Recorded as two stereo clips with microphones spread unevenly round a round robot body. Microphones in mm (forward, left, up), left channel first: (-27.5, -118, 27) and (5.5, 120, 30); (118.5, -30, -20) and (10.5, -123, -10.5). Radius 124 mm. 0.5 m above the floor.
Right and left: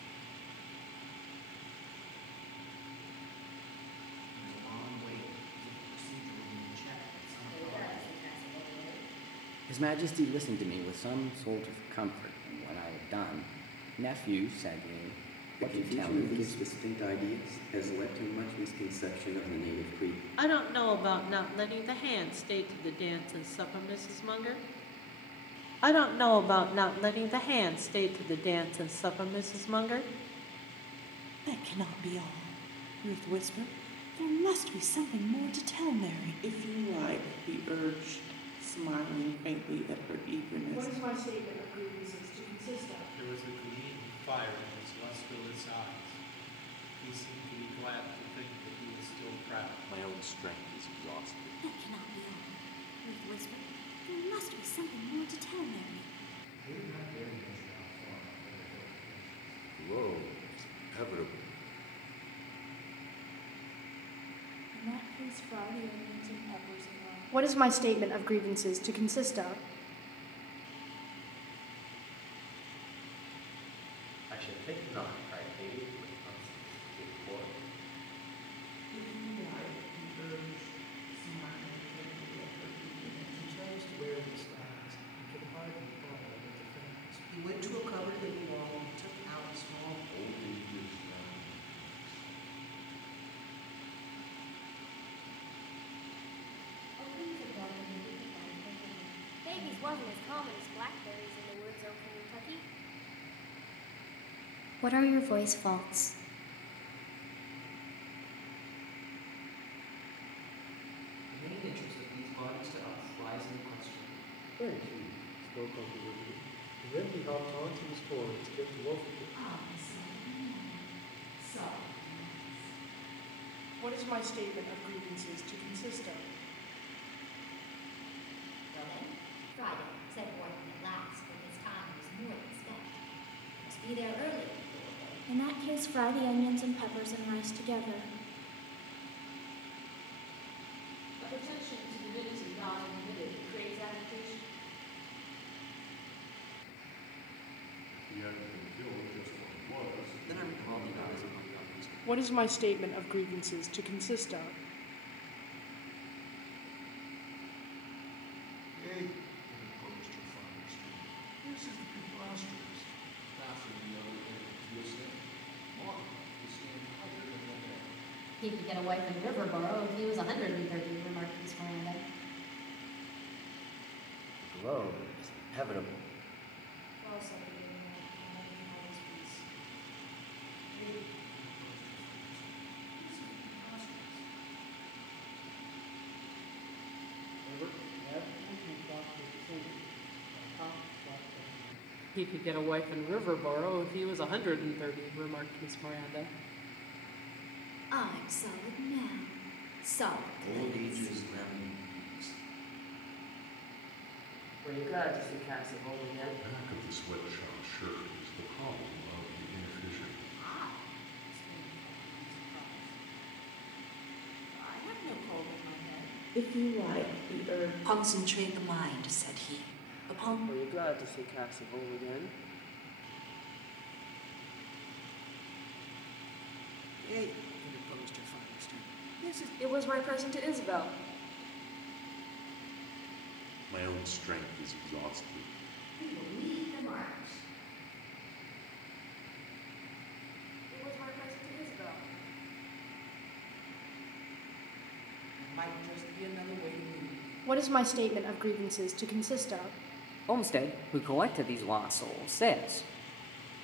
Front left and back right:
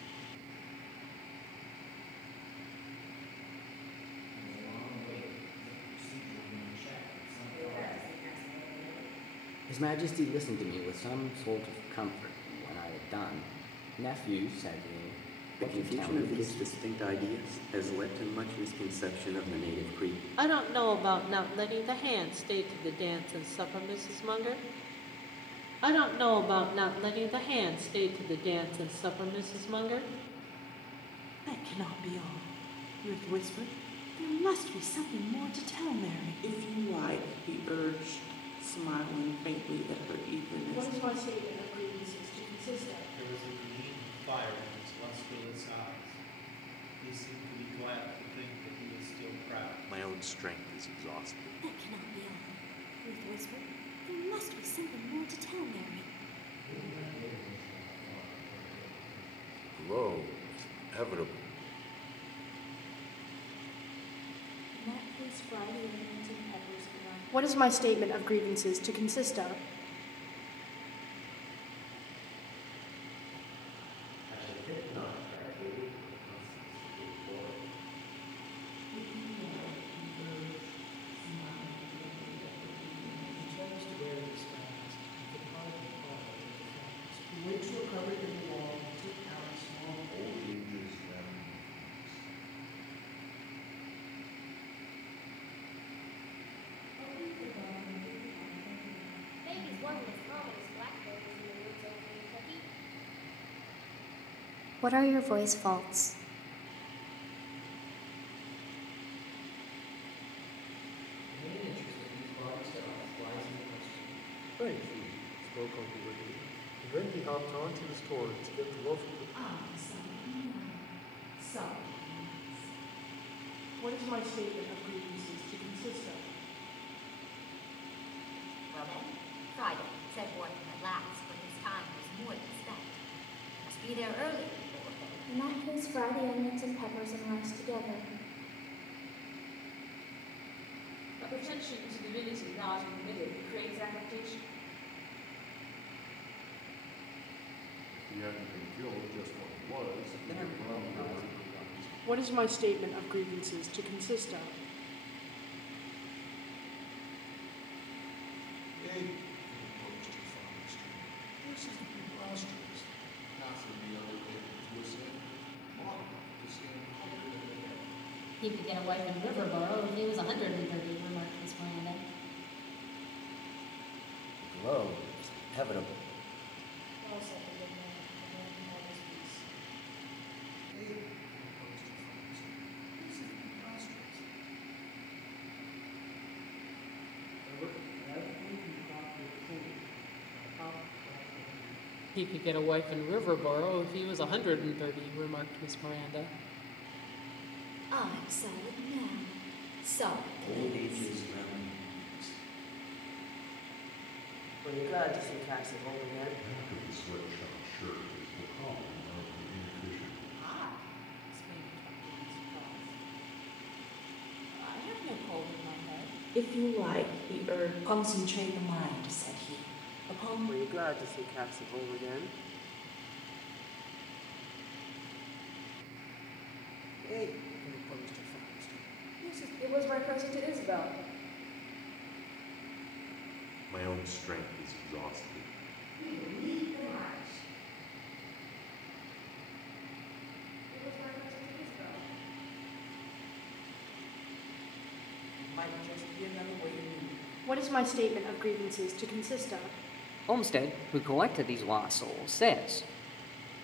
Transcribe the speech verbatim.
His Majesty listened to me with some sort of comfort, and when I had done, nephew, said he, "What you tell me gives distinct ideas has led to much misconception of the native creed." I don't know about not letting the hand stay to the dance and supper, Missus Munger. I don't know about not letting the hand stay to the dance and supper, Missus Munger. That cannot be all, Ruth whispered. There must be something more to tell, Mary. If you like, he urged, smiling faintly at her eagerness. What is my statement of grievances to consist of? There was a gleam of fire in his lustreless eyes. He seemed to be glad to think that he was still proud. My own strength is exhausted. That cannot be all, Ruth whispered. There must be something more to tell, Mary. Glow, inevitable. In that case, fry the onions and peppers and run. What is my statement of grievances to consist of? I should think not, cried Katie. He went to a cupboard in the wall and took out a small old English round. Babies wasn't as common as blackberries in the woods over Kentucky. What are your voice faults? The main interest of these bodies to us lies in the question. Thank you, spoke Uncle Wiggily. And then he hopped onto his toy to get the loaf of the Ah, some What is my statement of grievances to consist of? Well then, Friday, said Wharton at last, when his time was more than spent. Must be there early, Lord. In that case, fry the onions and peppers and rice together. A pretension to divinity not admitted creates affectation. He hadn't been killed just what he was. What is my statement of grievances to consist of? Hey, approached her father's street. This is the preposterous. Half of the other ladies listening. Mark was saying other than the head. He could get away from Riverboro if he was one hundred thirty, remarked Miss Miranda. Glow is inevitable. Well said, the good man. He could get a wife in Riverboro if he was one hundred thirty, remarked Miss Miranda. I saw it now. Saw it. Old ages round. Were you glad to see Cassie home again? Back of the sweatshop shirt is the problem of the inefficient. Ah, I have no cold in my head. If you like, he urged. Concentrate the mind, said he. Upon Were you glad to see Cassie home again? Hey, interposed her father's son. Yes, it was my present to Isabel. My own strength is exhausted. We will lead the march. It was my present to Isabel. It might just be another way to move. What is my statement of grievances to consist of? Olmsted, who collected these lost souls, says,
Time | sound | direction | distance
4.3 | a man speaking | 105° left | 7 m
7.5 | a woman speaking | 150° right | 4.5 m
9.7 | a man speaking | 60° left | 0.8 m
15.6 | a man speaking | 65° right | 1.6 m
20.4 | a woman speaking | 85° right | 1.0 m
25.8 | a woman speaking | 165° right | 0.9 m
31.5 | a woman speaking | 120° left | 1.0 m
36.4 | a woman speaking | 30° left | 1.5 m
40.7 | a woman speaking | 5° left | 4 m
43.2 | a man speaking | 145° right | 3.5 m
49.9 | a man speaking | 45° right | 1.1 m
51.6 | a woman speaking | 110° right | 1.2 m
56.6 | a man speaking | 175° left | 8.5 m
59.6 | a man speaking | 60° right | 1.5 m
64.7 | a woman speaking | 25° left | 1.4 m
67.3 | a woman speaking | 15° left | 1.0 m
74.3 | a man speaking | 165° left | 6 m
78.9 | a woman speaking | straight behind | 9.5 m
83.4 | a man speaking | 10° right | 8.5 m
87.3 | a woman speaking | 100° left | 6 m
90.1 | a man speaking | 120° right | 2.5 m
97.0 | a woman speaking | 155° left | 7.5 m
99.5 | a woman speaking | 160° left | 1.7 m
104.8 | a woman speaking | 75° right | 0.8 m
111.3 | a man speaking | 90° left | 4 m
114.6 | a man speaking | 30° right | 3 m
119.3 | a woman speaking | 60° right | 9 m
123.8 | a woman speaking | 145° left | 3 m
128.7 | a woman speaking | 40° right | 4 m
135.3 | a woman speaking | 110° left | 1.7 m
141.2 | a woman speaking | 25° right | 5 m
147.9 | a man speaking | 80° right | 3 m
150.3 | a man speaking | 95° left | 1.8 m
152.1 | a woman speaking | 135° right | 0.7 m
158.8 | a man speaking | 5° right | 4.5 m
163.4 | a man speaking | 10° left | 8 m
168.4 | a woman speaking | 10° right | 5.5 m
174.4 | a man speaking | 5° right | 1.9 m
177.0 | a woman speaking | 125° right | 4 m
180.7 | a man speaking | 80° right | 9.5 m
187.4 | a man speaking | 135° left | 2.5 m
192.2 | a woman speaking | straight ahead | 1.3 m
197.9 | a woman speaking | 120° right | 2.0 m
200.4 | a man speaking | 60° left | 4.5 m
204.6 | a woman speaking | 15° right | 3.5 m
206.4 | a man speaking | 95° left | 4 m
210.4 | a woman speaking | 100° right | 2.5 m
216.3 | a woman speaking | 40° right | 1.7 m
217.8 | a woman speaking | 100° left | 1.8 m
220.5 | a woman speaking | 80° right | 1.0 m
227.0 | a man speaking | 105° left | 1.2 m
229.6 | a woman speaking | 170° left | 2 m
233.7 | a man speaking | 100° left | 1.4 m
236.0 | a woman speaking | straight behind | 6.5 m
240.7 | a woman speaking | straight behind | 4 m
245.4 | a woman speaking | 30° left | 3.5 m
247.5 | a woman speaking | 140° left | 1.0 m
250.3 | a man speaking | 25° right | 0.7 m